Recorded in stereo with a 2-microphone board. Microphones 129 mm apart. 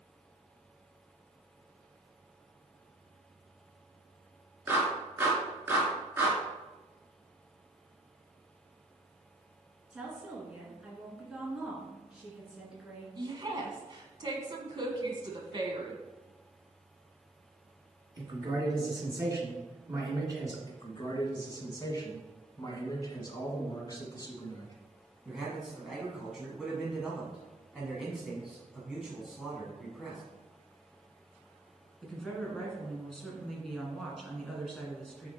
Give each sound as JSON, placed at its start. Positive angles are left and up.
{"t": 4.7, "sound": "a clap", "side_deg": -15, "distance_m": 2.0}
{"t": 9.9, "sound": "a woman speaking", "side_deg": -5, "distance_m": 2.0}
{"t": 13.2, "sound": "a woman speaking", "side_deg": -35, "distance_m": 1.2}
{"t": 18.2, "sound": "a man speaking", "side_deg": -30, "distance_m": 1.8}
{"t": 20.7, "sound": "a man speaking", "side_deg": 30, "distance_m": 1.1}
{"t": 25.2, "sound": "a man speaking", "side_deg": -5, "distance_m": 1.6}
{"t": 32.0, "sound": "a woman speaking", "side_deg": 5, "distance_m": 1.7}